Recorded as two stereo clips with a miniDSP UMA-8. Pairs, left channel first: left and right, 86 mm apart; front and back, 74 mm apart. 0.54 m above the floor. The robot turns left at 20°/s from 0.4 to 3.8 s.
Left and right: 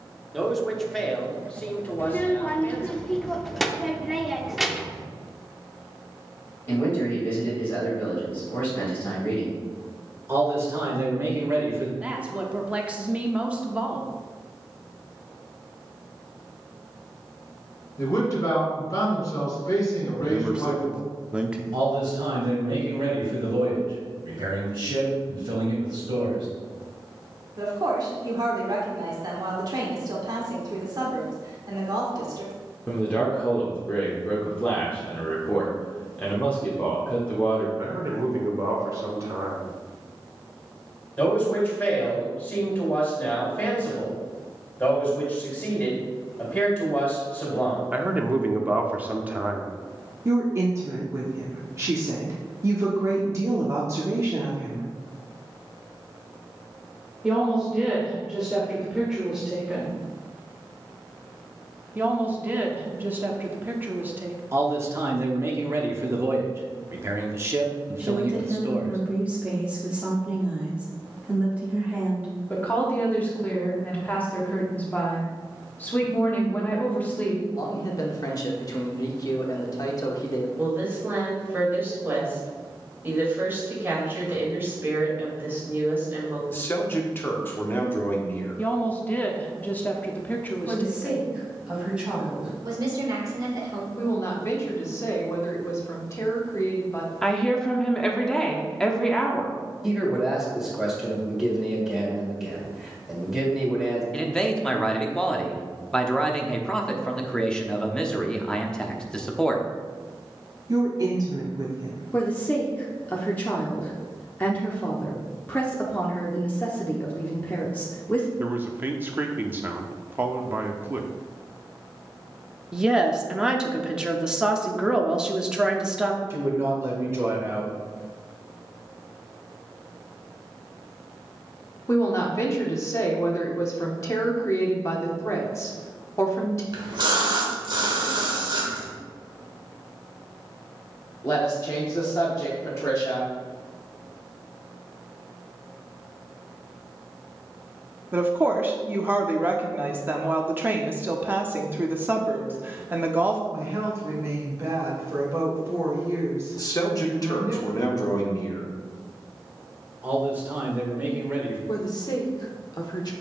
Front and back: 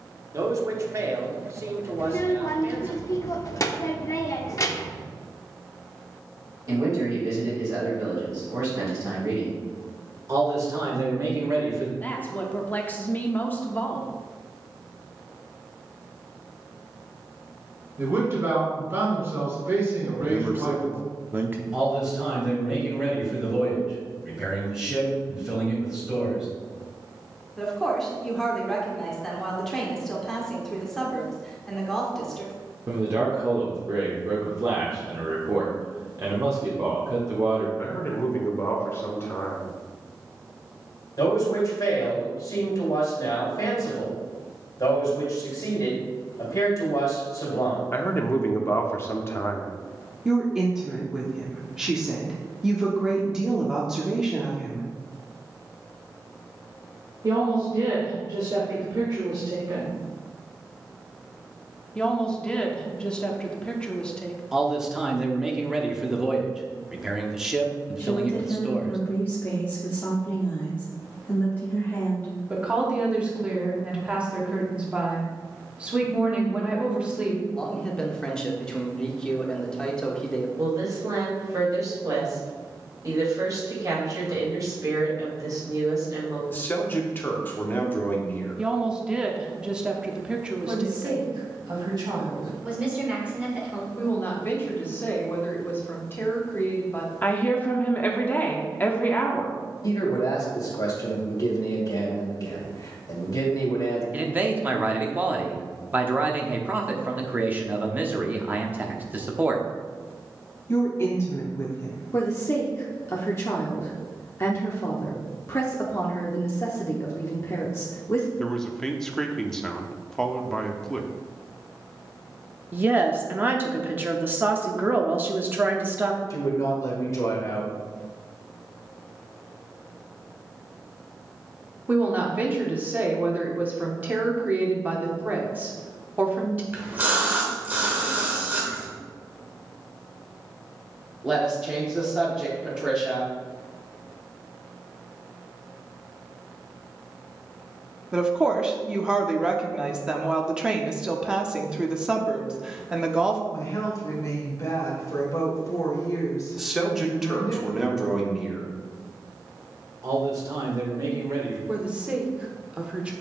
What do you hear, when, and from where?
0.3 s a man speaking: 175° right, 1.0 m; by 3.0 s 130° left, 1.0 m
2.0 s a child speaking: 35° left, 0.7 m; by 5.1 s 5° right, 0.7 m
6.7 s a man speaking: 155° left, 2.5 m
10.3 s a man speaking: 145° right, 1.8 m
12.0 s a woman speaking: 35° right, 0.8 m
18.0 s a man speaking: 130° left, 3 m
20.2 s a man speaking: 155° right, 0.7 m
21.7 s a man speaking: 100° right, 2 m
27.6 s a woman speaking: 85° right, 1.5 m
32.9 s a man speaking: 155° left, 1.0 m
37.8 s a man speaking: 50° right, 1.5 m
41.2 s a man speaking: 20° left, 2.5 m
47.9 s a man speaking: 30° right, 0.8 m
50.2 s a woman speaking: 105° right, 0.9 m
57.2 s a woman speaking: 170° right, 1.3 m
62.0 s a woman speaking: 60° right, 0.9 m
64.5 s a man speaking: 100° right, 0.9 m
68.0 s a woman speaking: 35° right, 1.1 m
72.5 s a woman speaking: 130° left, 1.3 m
77.5 s a man speaking: 75° left, 1.2 m
80.6 s a woman speaking: 150° right, 3 m
86.5 s a man speaking: 40° left, 1.1 m
88.6 s a woman speaking: 120° left, 0.6 m
90.7 s a woman speaking: 170° right, 3 m
92.6 s a woman speaking: 110° right, 2.0 m
94.0 s a woman speaking: 50° left, 1.4 m
97.2 s a woman speaking: 15° left, 0.9 m
99.8 s a man speaking: 5° right, 2.5 m
104.1 s a man speaking: 155° left, 0.7 m
110.7 s a woman speaking: 50° right, 2.5 m
112.1 s a woman speaking: 30° left, 0.8 m
118.4 s a man speaking: 75° right, 0.6 m
122.7 s a woman speaking: 160° right, 0.7 m
126.3 s a man speaking: 35° right, 1.4 m
131.9 s a woman speaking: 125° left, 1.1 m
136.7 s a splash: 115° right, 1.1 m
141.2 s a woman speaking: 110° left, 1.0 m
148.1 s a woman speaking: 115° right, 0.7 m
153.5 s a woman speaking: 35° right, 2 m
156.6 s a man speaking: 95° left, 1.2 m
160.0 s a man speaking: 155° right, 1.7 m
161.7 s a woman speaking: 110° left, 1.0 m